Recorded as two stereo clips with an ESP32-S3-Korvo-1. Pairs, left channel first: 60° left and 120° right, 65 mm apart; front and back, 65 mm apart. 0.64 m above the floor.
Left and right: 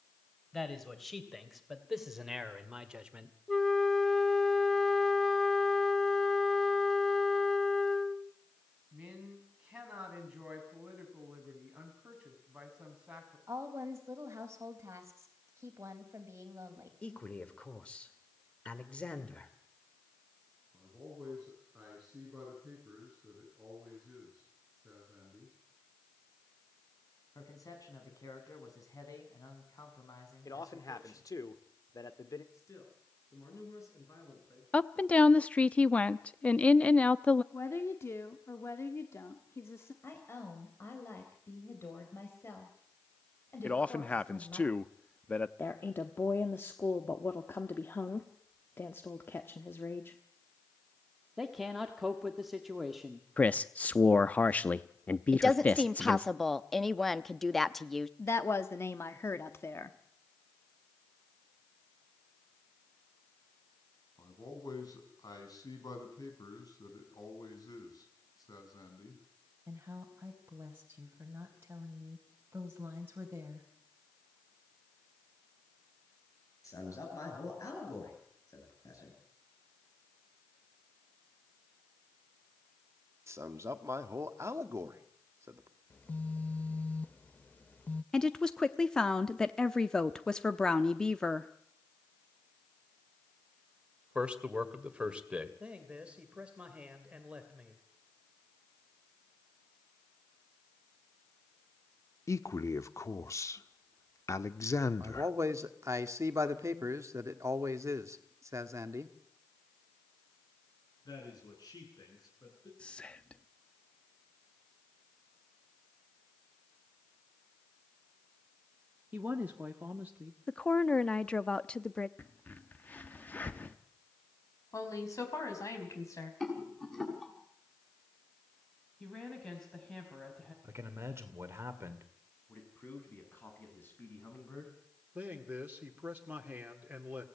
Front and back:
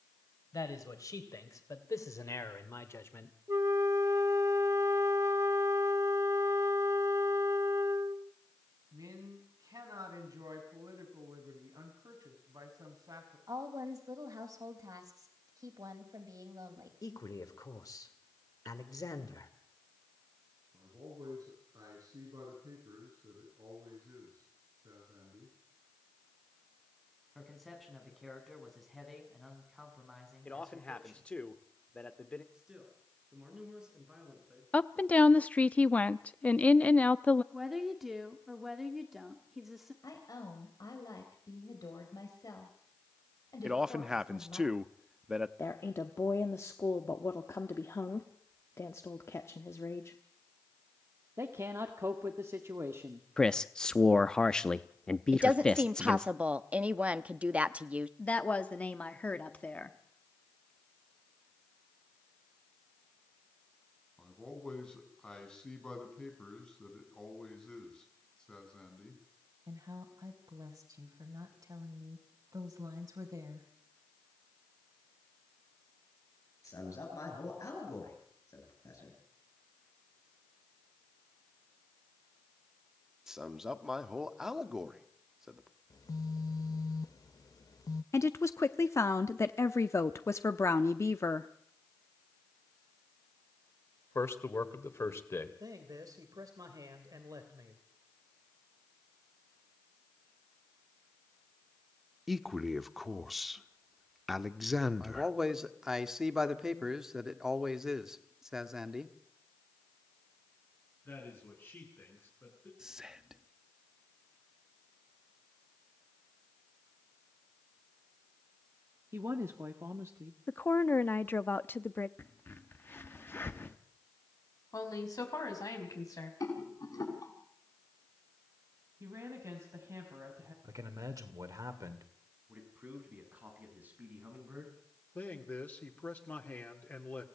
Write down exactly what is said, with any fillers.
That is what she thinks, but this is an error in my judgment. Men cannot enjoy political liberty unpurchased by some sacrifice. All one's little household tasks keep one from being lonely. Equally, of course. Alexander. I've always, I see by the papers that it always is, says Andy. Her conception of the character was as heavy and uncompromising. It often happens, too, that at the bidding... Still, the more numerous and violent place... Up and down the street he went, and in and out the... Whether you do or whether you don't, he's a... I own I like being adored myself. And it often happens, too, that at... There ain't a boy in the school but what'll come to be hung, danced old Ketch in his rage. They cannot cope with the situation. Chris swore harshly and beat her fists. It doesn't seem possible anyone could do that to you. That was the name I heard up there. I've always, I see by the papers that it always is, says Andy. And how I blessed you for not telling me those lines were there. Sums up my whole allegory, said the professor. Sums up my whole allegory, said the And it was quickly found that every vote was for Brownie Beaver. First, the work of the first day. Saying this, he pressed my hand and left me. Equally, of course, Alexander. I've always, I see by the papers that it always is, says Andy. That is what she thinks, but... Said. He won his wife honestly. The coroner and I drove out to the bridge. Only, so far as I am concerned, he ran against the hamper at the head. I can imagine what happened. Would it prove to be a copy of his Speedy Hummingbird? Saying this, he pressed my hand and left.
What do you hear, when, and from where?
0.5 s a man speaking: 25° right, 3 m; by 3.3 s 50° right, 1.8 m
3.5 s a flute: 145° left, 0.6 m
8.9 s a man speaking: 165° left, 6.5 m
13.5 s a woman speaking: 165° right, 4 m
17.0 s a man speaking: 10° right, 2.5 m
20.7 s a man speaking: 160° left, 9 m
27.4 s a man speaking: 90° left, 5.5 m
30.4 s a man speaking: 70° left, 1.6 m
32.5 s a man speaking: 100° left, 8 m
34.7 s a woman speaking: 25° left, 0.6 m
37.5 s a woman speaking: 95° left, 1.5 m
40.0 s a woman speaking: 15° left, 3.5 m
43.6 s a man speaking: 105° left, 0.7 m
45.6 s a woman speaking: 20° left, 1.2 m
51.4 s a man speaking: 155° left, 1.5 m
53.4 s a man speaking: 60° left, 0.5 m
55.3 s a woman speaking: 140° left, 0.6 m
58.2 s a woman speaking: 55° left, 1.4 m
64.2 s a man speaking: 75° left, 5.5 m
69.7 s a woman speaking: 175° right, 3.5 m
76.6 s a man speaking: 30° left, 10 m
83.3 s a man speaking: 100° right, 1.5 m
85.9 s a phone buzzing: straight ahead, 0.5 m
88.1 s a woman speaking: 15° right, 0.7 m
94.2 s a man speaking: 45° right, 1.9 m
95.6 s a man speaking: 170° left, 3 m
102.3 s a man speaking: 90° left, 1.0 m
105.0 s a man speaking: 100° right, 1.4 m
111.0 s a man speaking: 55° left, 9.5 m
112.8 s whispering: 110° left, 0.9 m
119.1 s a woman speaking: 175° right, 1.4 m
120.5 s a woman speaking: straight ahead, 0.6 m
122.2 s a crack: 20° left, 1.2 m
124.7 s a woman speaking: 25° left, 4.5 m
126.4 s a rattle: 20° right, 6 m
129.0 s a woman speaking: 140° left, 4 m
130.6 s a man speaking: 165° right, 2.5 m
132.5 s a man speaking: 120° left, 6 m
135.2 s a man speaking: 55° right, 2 m